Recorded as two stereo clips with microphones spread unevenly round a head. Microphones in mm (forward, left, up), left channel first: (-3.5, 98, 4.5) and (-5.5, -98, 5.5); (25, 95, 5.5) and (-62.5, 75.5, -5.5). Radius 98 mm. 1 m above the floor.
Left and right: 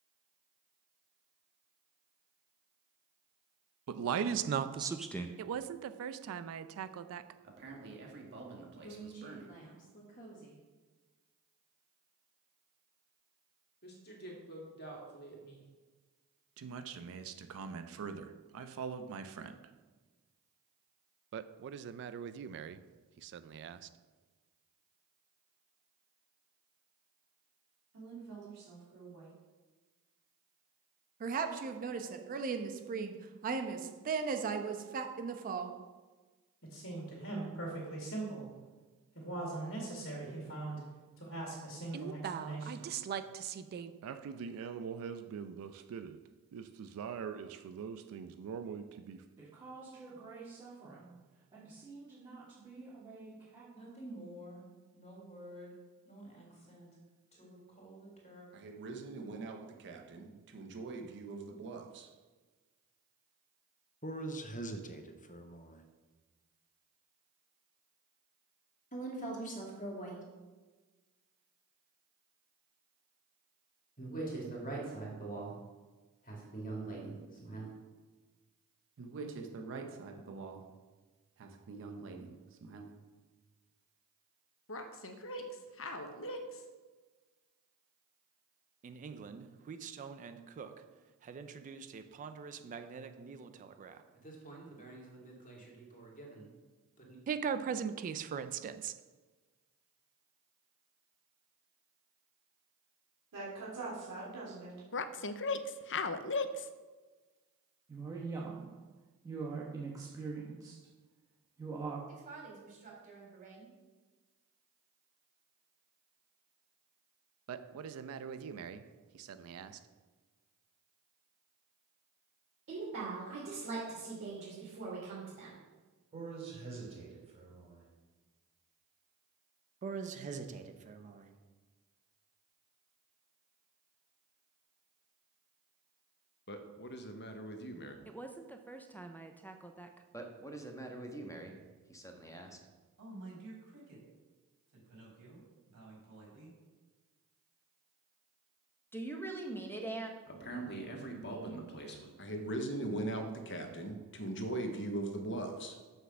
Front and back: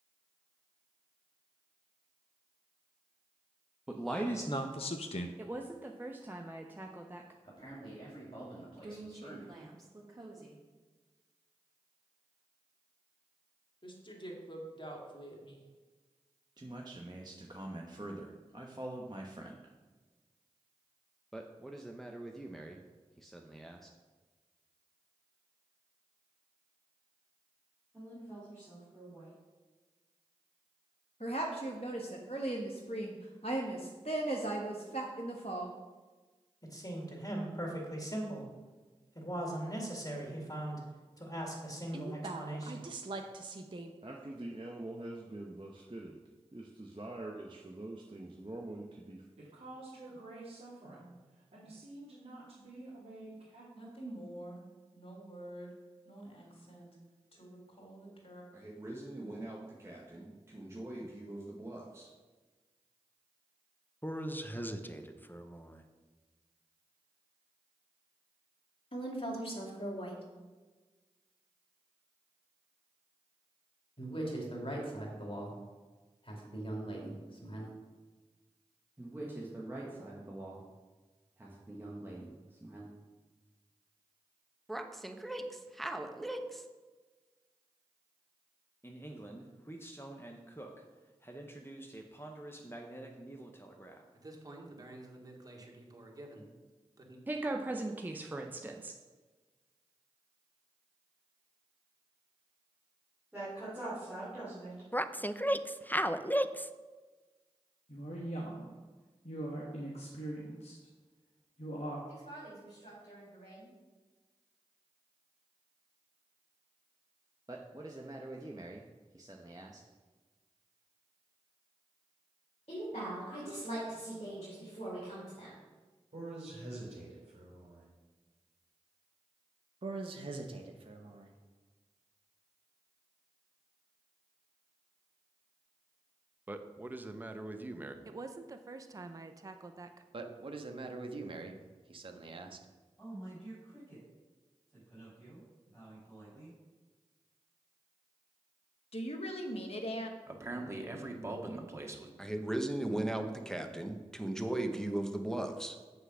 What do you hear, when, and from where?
3.9 s a man speaking: 85° right, 0.9 m; by 5.3 s 15° left, 0.7 m
5.4 s a woman speaking: 90° right, 0.6 m
7.4 s a man speaking: 50° right, 2 m
8.8 s a woman speaking: 145° left, 1.5 m
13.8 s a woman speaking: 45° left, 2 m
16.6 s a man speaking: 105° right, 0.9 m
21.3 s a man speaking: 80° right, 0.6 m
27.9 s a woman speaking: 95° right, 3 m
31.2 s a woman speaking: 40° right, 1.0 m
36.6 s a man speaking: 60° left, 2 m
41.9 s a woman speaking: 130° right, 0.7 m
44.0 s a man speaking: 105° right, 0.6 m
49.4 s a woman speaking: 160° right, 2.5 m
53.7 s a woman speaking: 30° left, 3 m
58.5 s a man speaking: 105° right, 1.4 m
64.0 s a man speaking: 80° left, 0.8 m
68.9 s a woman speaking: 35° left, 2.5 m
74.0 s a man speaking: 40° left, 2.5 m
79.0 s a man speaking: 95° right, 1.3 m
84.7 s a woman speaking: 105° left, 1.1 m
88.8 s a man speaking: 55° right, 0.7 m
94.1 s a man speaking: 145° left, 2 m
97.3 s a woman speaking: 110° right, 0.6 m
103.3 s a woman speaking: 85° right, 3 m
104.9 s a woman speaking: 85° left, 0.6 m
107.9 s a woman speaking: 15° right, 1.1 m
112.1 s a woman speaking: 35° right, 3.5 m
117.5 s a man speaking: 100° right, 0.8 m
122.7 s a woman speaking: 50° right, 3 m
126.1 s a man speaking: 150° right, 4 m
129.8 s a man speaking: 145° right, 0.9 m
136.5 s a man speaking: 125° left, 1.0 m
138.1 s a woman speaking: 170° left, 0.6 m
140.1 s a man speaking: 165° left, 1.2 m
143.0 s a man speaking: 75° right, 5 m
148.9 s a woman speaking: 10° left, 1.1 m
150.3 s a man speaking: 130° left, 1.7 m
152.2 s a man speaking: 100° left, 1.1 m